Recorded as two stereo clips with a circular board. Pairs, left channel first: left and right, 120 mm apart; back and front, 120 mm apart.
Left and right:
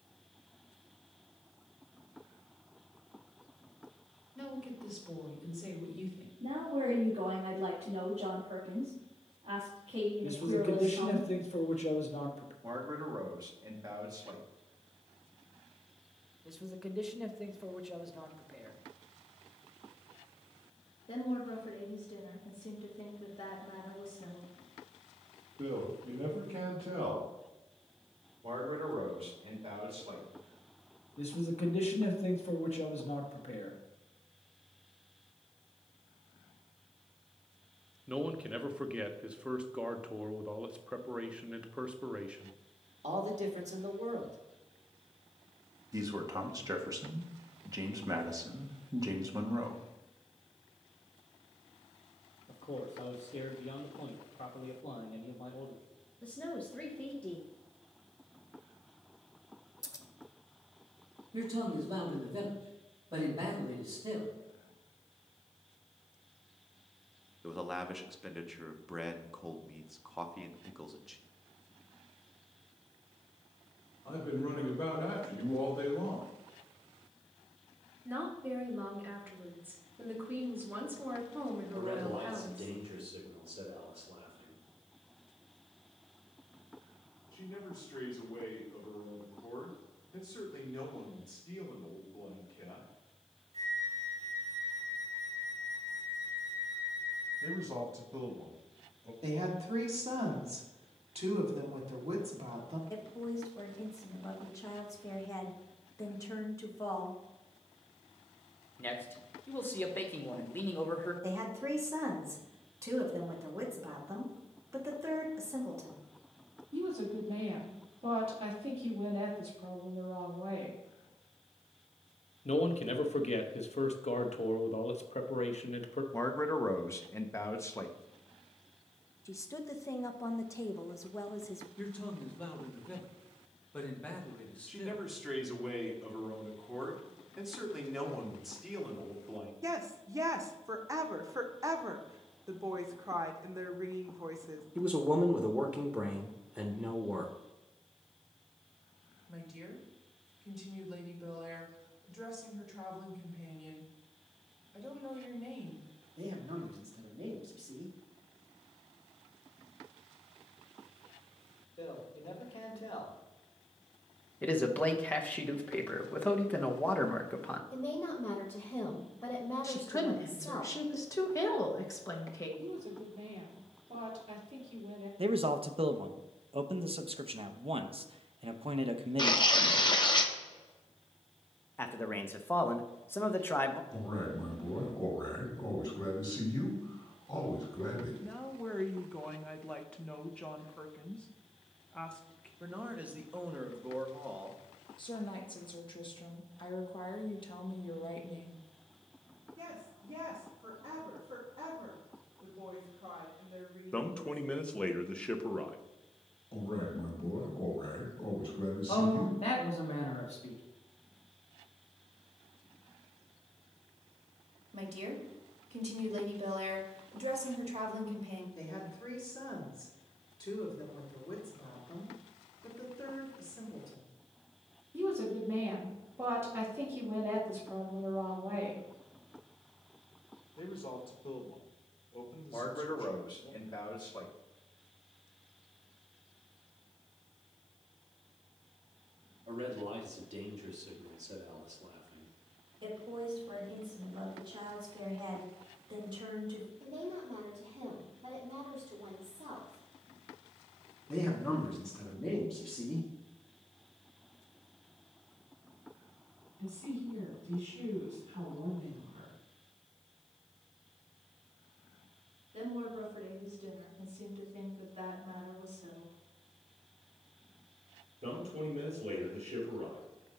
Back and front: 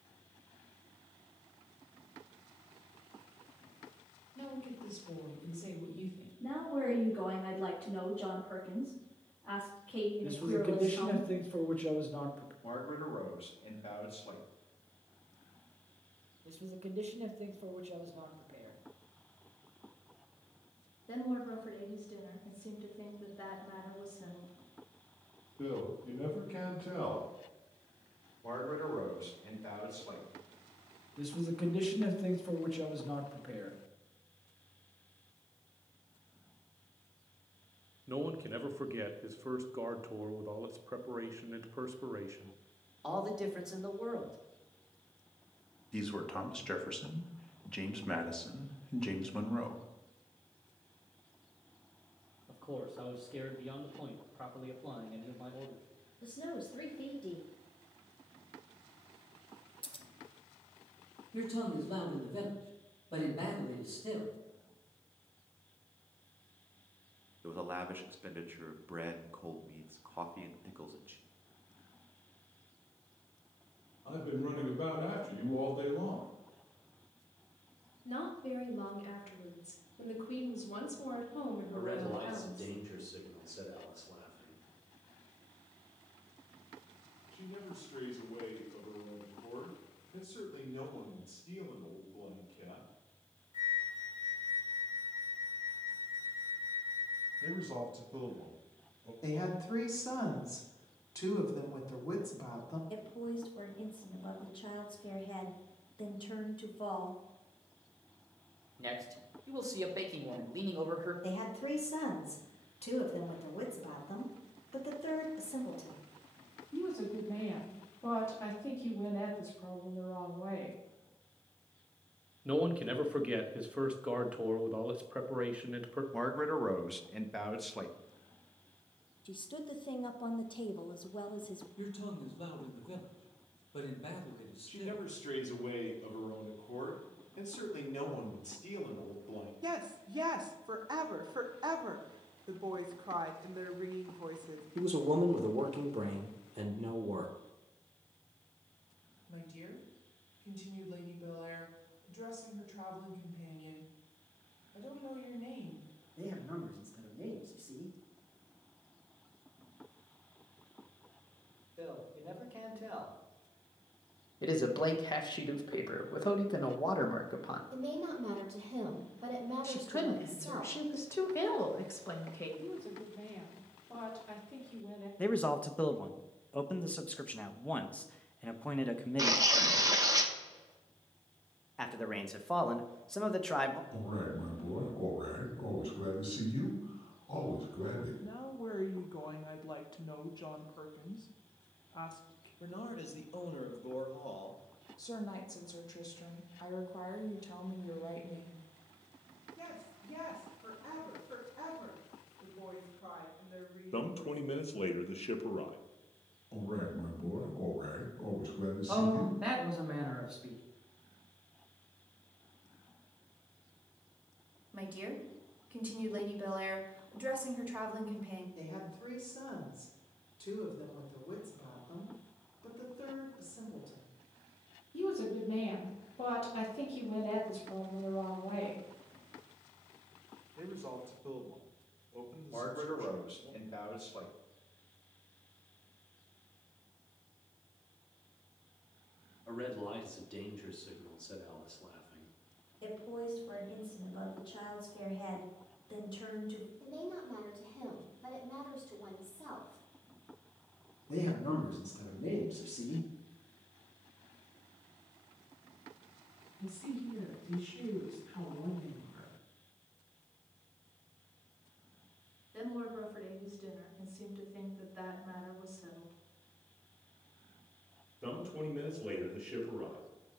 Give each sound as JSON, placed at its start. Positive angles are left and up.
{"t": 4.3, "sound": "a woman speaking", "azimuth_deg": 180, "distance_m": 3.0}
{"t": 6.4, "sound": "a woman speaking", "azimuth_deg": -115, "distance_m": 2.0}
{"t": 10.2, "sound": "a man speaking", "azimuth_deg": 105, "distance_m": 1.3}
{"t": 12.6, "sound": "a man speaking", "azimuth_deg": -145, "distance_m": 1.4}
{"t": 16.4, "sound": "a man speaking", "azimuth_deg": -5, "distance_m": 0.7}
{"t": 21.1, "sound": "a woman speaking", "azimuth_deg": 130, "distance_m": 1.5}
{"t": 25.6, "sound": "a man speaking", "azimuth_deg": -110, "distance_m": 1.6}
{"t": 28.4, "sound": "a man speaking", "azimuth_deg": -115, "distance_m": 3.5}
{"t": 31.2, "sound": "a man speaking", "azimuth_deg": 90, "distance_m": 1.0}
{"t": 38.1, "sound": "a man speaking", "azimuth_deg": -20, "distance_m": 0.5}
{"t": 43.0, "sound": "a man speaking", "azimuth_deg": -85, "distance_m": 1.3}
{"t": 45.9, "sound": "a man speaking", "azimuth_deg": -100, "distance_m": 0.8}
{"t": 52.5, "sound": "a man speaking", "azimuth_deg": 100, "distance_m": 1.0}
{"t": 56.2, "sound": "a woman speaking", "azimuth_deg": 160, "distance_m": 0.8}
{"t": 59.8, "sound": "scissors", "azimuth_deg": 145, "distance_m": 0.7}
{"t": 61.3, "sound": "a man speaking", "azimuth_deg": -135, "distance_m": 3.5}
{"t": 67.4, "sound": "a man speaking", "azimuth_deg": -5, "distance_m": 0.6}
{"t": 74.0, "sound": "a man speaking", "azimuth_deg": 150, "distance_m": 2.0}
{"t": 78.0, "sound": "a woman speaking", "azimuth_deg": -165, "distance_m": 1.6}
{"t": 81.7, "sound": "a man speaking", "azimuth_deg": -115, "distance_m": 3.5}
{"t": 87.3, "sound": "a man speaking", "azimuth_deg": 145, "distance_m": 2.5}
{"t": 93.5, "sound": "a flute", "azimuth_deg": -105, "distance_m": 3.5}
{"t": 97.4, "sound": "a man speaking", "azimuth_deg": -45, "distance_m": 1.2}
{"t": 99.2, "sound": "a woman speaking", "azimuth_deg": -120, "distance_m": 1.8}
{"t": 102.9, "sound": "a woman speaking", "azimuth_deg": 145, "distance_m": 1.2}
{"t": 108.8, "sound": "a man speaking", "azimuth_deg": 30, "distance_m": 1.0}
{"t": 111.2, "sound": "a woman speaking", "azimuth_deg": -155, "distance_m": 1.6}
{"t": 116.7, "sound": "a woman speaking", "azimuth_deg": -115, "distance_m": 2.0}
{"t": 122.5, "sound": "a man speaking", "azimuth_deg": 80, "distance_m": 0.7}
{"t": 126.1, "sound": "a man speaking", "azimuth_deg": 90, "distance_m": 0.6}
{"t": 129.2, "sound": "a woman speaking", "azimuth_deg": 145, "distance_m": 0.7}
{"t": 131.8, "sound": "a man speaking", "azimuth_deg": 165, "distance_m": 1.2}
{"t": 134.7, "sound": "a man speaking", "azimuth_deg": 180, "distance_m": 1.6}
{"t": 139.6, "sound": "a woman speaking", "azimuth_deg": -35, "distance_m": 0.7}
{"t": 144.8, "sound": "a man speaking", "azimuth_deg": -15, "distance_m": 0.7}
{"t": 149.3, "sound": "a woman speaking", "azimuth_deg": 180, "distance_m": 3.0}
{"t": 156.2, "sound": "a man speaking", "azimuth_deg": -110, "distance_m": 2.0}
{"t": 161.8, "sound": "a man speaking", "azimuth_deg": 70, "distance_m": 1.6}
{"t": 164.4, "sound": "a man speaking", "azimuth_deg": 155, "distance_m": 0.8}
{"t": 167.7, "sound": "a woman speaking", "azimuth_deg": 35, "distance_m": 1.0}
{"t": 169.6, "sound": "a woman speaking", "azimuth_deg": 130, "distance_m": 1.0}
{"t": 172.6, "sound": "a woman speaking", "azimuth_deg": -100, "distance_m": 2.0}
{"t": 175.2, "sound": "a man speaking", "azimuth_deg": -105, "distance_m": 0.6}
{"t": 179.2, "sound": "tearing paper", "azimuth_deg": 50, "distance_m": 0.6}
{"t": 181.8, "sound": "a man speaking", "azimuth_deg": 100, "distance_m": 0.6}
{"t": 183.9, "sound": "a man speaking", "azimuth_deg": 145, "distance_m": 3.5}
{"t": 188.2, "sound": "a woman speaking", "azimuth_deg": 165, "distance_m": 0.6}
{"t": 192.6, "sound": "a man speaking", "azimuth_deg": -170, "distance_m": 0.9}
{"t": 195.0, "sound": "a woman speaking", "azimuth_deg": 125, "distance_m": 1.2}
{"t": 199.6, "sound": "a woman speaking", "azimuth_deg": -125, "distance_m": 2.5}
{"t": 203.9, "sound": "a man speaking", "azimuth_deg": 170, "distance_m": 0.7}
{"t": 206.5, "sound": "a man speaking", "azimuth_deg": 135, "distance_m": 2.5}
{"t": 208.9, "sound": "a man speaking", "azimuth_deg": 80, "distance_m": 1.1}
{"t": 214.7, "sound": "a woman speaking", "azimuth_deg": -75, "distance_m": 1.5}
{"t": 218.6, "sound": "a woman speaking", "azimuth_deg": 140, "distance_m": 3.0}
{"t": 224.9, "sound": "a woman speaking", "azimuth_deg": -160, "distance_m": 1.9}
{"t": 230.6, "sound": "a man speaking", "azimuth_deg": 65, "distance_m": 1.3}
{"t": 232.5, "sound": "a man speaking", "azimuth_deg": 140, "distance_m": 2.0}
{"t": 239.5, "sound": "a man speaking", "azimuth_deg": -100, "distance_m": 1.4}
{"t": 242.8, "sound": "a woman speaking", "azimuth_deg": -135, "distance_m": 3.5}
{"t": 246.8, "sound": "a woman speaking", "azimuth_deg": -110, "distance_m": 2.5}
{"t": 251.1, "sound": "a man speaking", "azimuth_deg": 175, "distance_m": 2.0}
{"t": 256.6, "sound": "a woman speaking", "azimuth_deg": -90, "distance_m": 3.5}
{"t": 262.5, "sound": "a woman speaking", "azimuth_deg": -85, "distance_m": 3.0}
{"t": 268.2, "sound": "a man speaking", "azimuth_deg": -85, "distance_m": 3.5}